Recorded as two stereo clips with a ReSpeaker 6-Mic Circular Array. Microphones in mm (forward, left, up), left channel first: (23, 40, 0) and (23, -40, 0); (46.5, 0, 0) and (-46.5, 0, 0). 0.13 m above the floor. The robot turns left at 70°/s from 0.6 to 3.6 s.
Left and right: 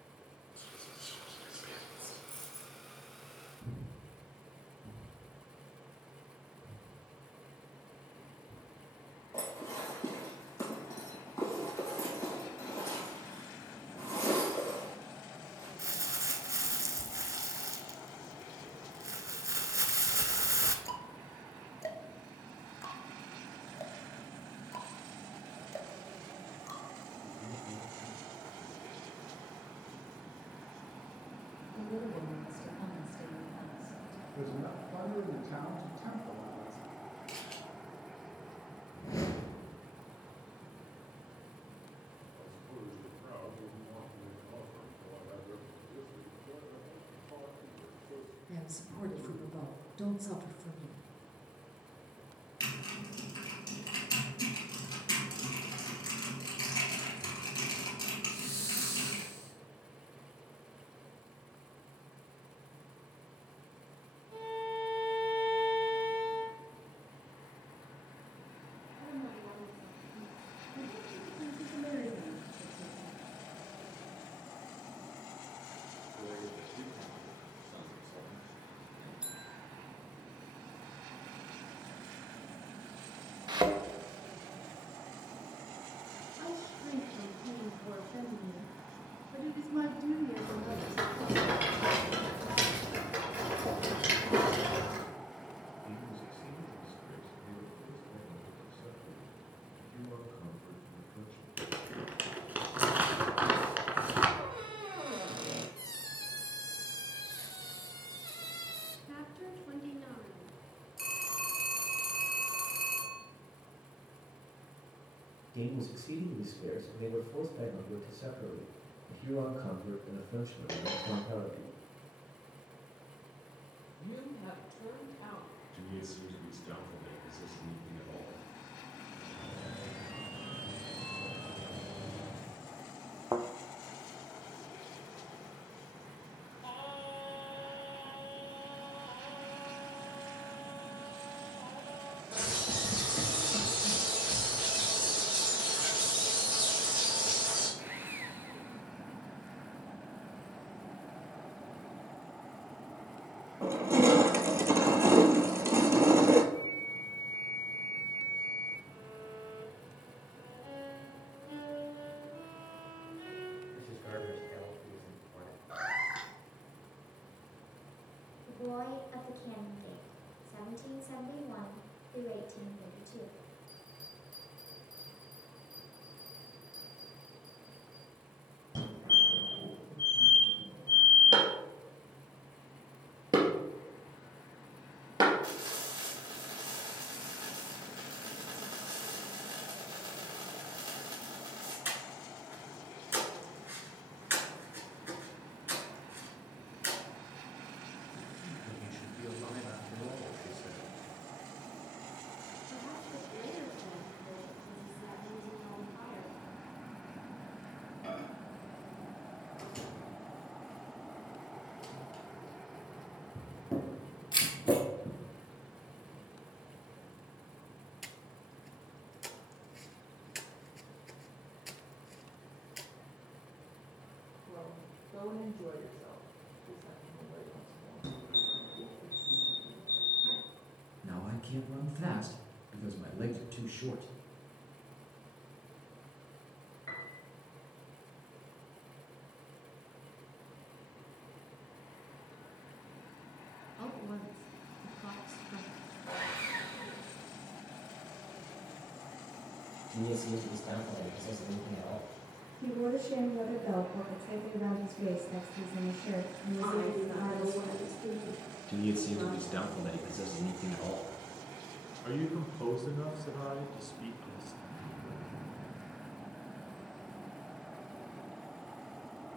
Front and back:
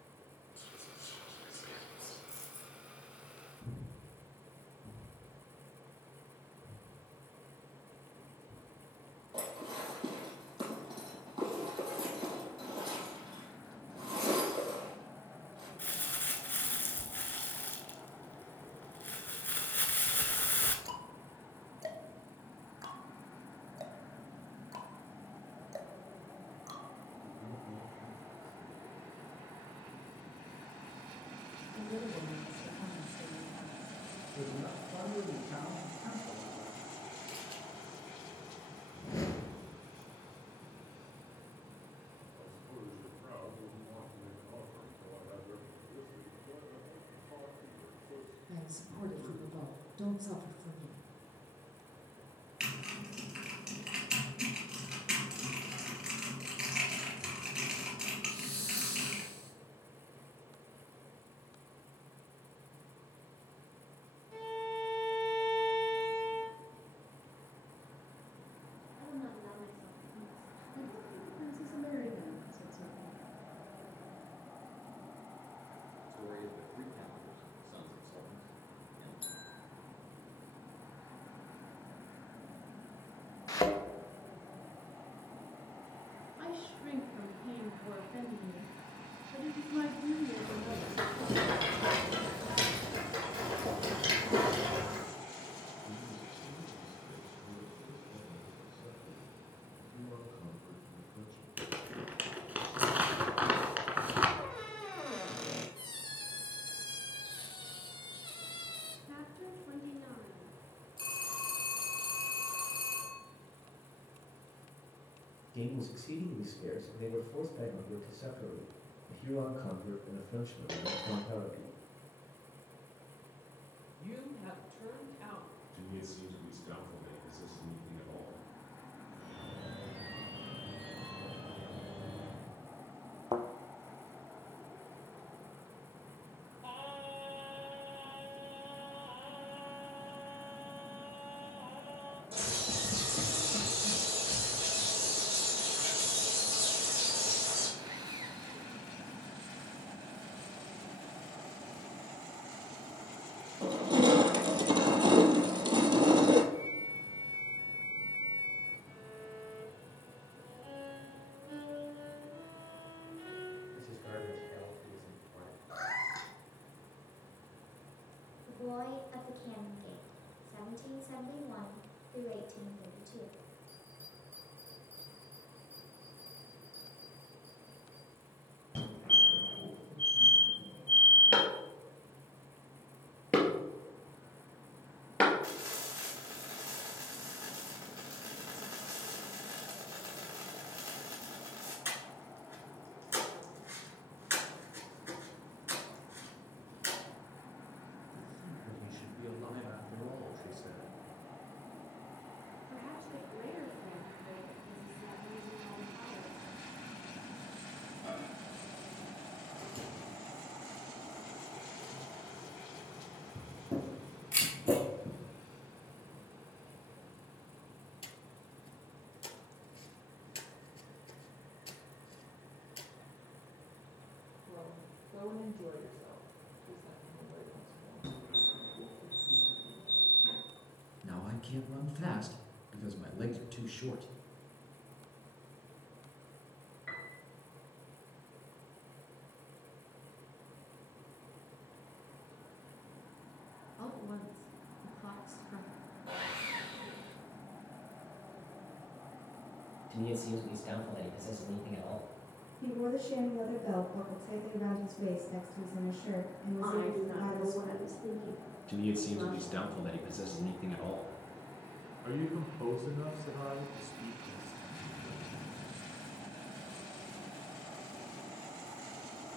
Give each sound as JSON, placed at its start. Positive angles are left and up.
{"t": 0.6, "sound": "whispering", "azimuth_deg": 45, "distance_m": 1.9}
{"t": 2.3, "sound": "a dropped coin", "azimuth_deg": 60, "distance_m": 1.3}
{"t": 3.6, "sound": "breathing", "azimuth_deg": -55, "distance_m": 2.5}
{"t": 9.3, "sound": "dishes clattering", "azimuth_deg": 145, "distance_m": 3.5}
{"t": 15.8, "sound": "crumpling", "azimuth_deg": -65, "distance_m": 0.8}
{"t": 20.9, "sound": "ticking", "azimuth_deg": 135, "distance_m": 0.9}
{"t": 27.2, "sound": "a man speaking", "azimuth_deg": 0, "distance_m": 1.7}
{"t": 31.8, "sound": "a woman speaking", "azimuth_deg": 120, "distance_m": 3.0}
{"t": 34.4, "sound": "a man speaking", "azimuth_deg": -115, "distance_m": 2.0}
{"t": 37.3, "sound": "a camera shutter", "azimuth_deg": 170, "distance_m": 2.5}
{"t": 38.9, "sound": "a whoosh", "azimuth_deg": 50, "distance_m": 0.9}
{"t": 42.3, "sound": "a man speaking", "azimuth_deg": -120, "distance_m": 4.5}
{"t": 48.5, "sound": "a woman speaking", "azimuth_deg": -175, "distance_m": 1.9}
{"t": 52.6, "sound": "typing on a keyboard", "azimuth_deg": 100, "distance_m": 2.5}
{"t": 58.2, "sound": "a hiss", "azimuth_deg": 140, "distance_m": 2.5}
{"t": 64.3, "sound": "a violin", "azimuth_deg": -85, "distance_m": 3.0}
{"t": 69.0, "sound": "a woman speaking", "azimuth_deg": -110, "distance_m": 1.8}
{"t": 70.8, "sound": "a woman speaking", "azimuth_deg": -15, "distance_m": 1.5}
{"t": 76.1, "sound": "a man speaking", "azimuth_deg": -125, "distance_m": 1.7}
{"t": 79.2, "sound": "a bell", "azimuth_deg": -10, "distance_m": 0.7}
{"t": 83.5, "sound": "a thud", "azimuth_deg": -55, "distance_m": 1.4}
{"t": 86.4, "sound": "a woman speaking", "azimuth_deg": -110, "distance_m": 1.5}
{"t": 90.4, "sound": "a rattle", "azimuth_deg": -155, "distance_m": 3.0}
{"t": 95.8, "sound": "a man speaking", "azimuth_deg": 20, "distance_m": 1.9}
{"t": 101.6, "sound": "crumpling", "azimuth_deg": -130, "distance_m": 0.9}
{"t": 104.4, "sound": "a squeak", "azimuth_deg": -80, "distance_m": 1.0}
{"t": 105.8, "sound": "a squeak", "azimuth_deg": 40, "distance_m": 0.5}
{"t": 109.1, "sound": "a woman speaking", "azimuth_deg": -170, "distance_m": 1.8}
{"t": 111.0, "sound": "a phone ringing", "azimuth_deg": -175, "distance_m": 1.8}
{"t": 115.5, "sound": "a man speaking", "azimuth_deg": -55, "distance_m": 3.0}
{"t": 120.7, "sound": "a dropped coin", "azimuth_deg": 135, "distance_m": 3.5}
{"t": 124.0, "sound": "a woman speaking", "azimuth_deg": 110, "distance_m": 2.5}
{"t": 125.7, "sound": "a man speaking", "azimuth_deg": 170, "distance_m": 1.9}
{"t": 129.1, "sound": "a phone ringing", "azimuth_deg": 170, "distance_m": 2.5}
{"t": 133.3, "sound": "a thud", "azimuth_deg": -140, "distance_m": 0.7}
{"t": 136.6, "sound": "singing", "azimuth_deg": 110, "distance_m": 1.3}
{"t": 142.3, "sound": "a bird", "azimuth_deg": -160, "distance_m": 2.5}
{"t": 147.8, "sound": "sawing", "azimuth_deg": -150, "distance_m": 0.6}
{"t": 153.6, "sound": "crushing", "azimuth_deg": -145, "distance_m": 0.7}
{"t": 156.5, "sound": "a flute", "azimuth_deg": 130, "distance_m": 0.9}
{"t": 158.9, "sound": "a violin", "azimuth_deg": -135, "distance_m": 4.0}
{"t": 163.7, "sound": "a man speaking", "azimuth_deg": 30, "distance_m": 2.0}
{"t": 165.7, "sound": "a cat meowing", "azimuth_deg": -20, "distance_m": 0.7}
{"t": 168.5, "sound": "a woman speaking", "azimuth_deg": 50, "distance_m": 2.0}
{"t": 173.7, "sound": "a bell", "azimuth_deg": -115, "distance_m": 4.5}
{"t": 178.8, "sound": "a fire alarm", "azimuth_deg": -70, "distance_m": 4.5}
{"t": 181.3, "sound": "a clap", "azimuth_deg": -75, "distance_m": 2.5}
{"t": 185.4, "sound": "frying", "azimuth_deg": -125, "distance_m": 4.5}
{"t": 191.8, "sound": "breathing", "azimuth_deg": -130, "distance_m": 1.8}
{"t": 198.1, "sound": "a man speaking", "azimuth_deg": 180, "distance_m": 1.8}
{"t": 202.7, "sound": "a woman speaking", "azimuth_deg": 130, "distance_m": 1.7}
{"t": 208.0, "sound": "a microwave", "azimuth_deg": 170, "distance_m": 2.0}
{"t": 214.3, "sound": "keys jangling", "azimuth_deg": 70, "distance_m": 2.5}
{"t": 218.0, "sound": "breathing", "azimuth_deg": 0, "distance_m": 0.8}
{"t": 224.5, "sound": "a woman speaking", "azimuth_deg": -155, "distance_m": 3.0}
{"t": 228.0, "sound": "a fire alarm", "azimuth_deg": 60, "distance_m": 3.5}
{"t": 231.0, "sound": "a man speaking", "azimuth_deg": -90, "distance_m": 1.8}
{"t": 236.9, "sound": "a piano", "azimuth_deg": 70, "distance_m": 2.0}
{"t": 243.8, "sound": "a woman speaking", "azimuth_deg": 15, "distance_m": 1.4}
{"t": 246.1, "sound": "sawing", "azimuth_deg": 145, "distance_m": 3.0}
{"t": 249.9, "sound": "a man speaking", "azimuth_deg": 70, "distance_m": 3.0}
{"t": 252.6, "sound": "a woman speaking", "azimuth_deg": -50, "distance_m": 2.5}
{"t": 256.6, "sound": "a woman speaking", "azimuth_deg": -125, "distance_m": 4.5}
{"t": 258.7, "sound": "a man speaking", "azimuth_deg": 50, "distance_m": 1.1}
{"t": 262.0, "sound": "a man speaking", "azimuth_deg": 175, "distance_m": 1.6}
{"t": 264.6, "sound": "a whoosh", "azimuth_deg": -125, "distance_m": 3.5}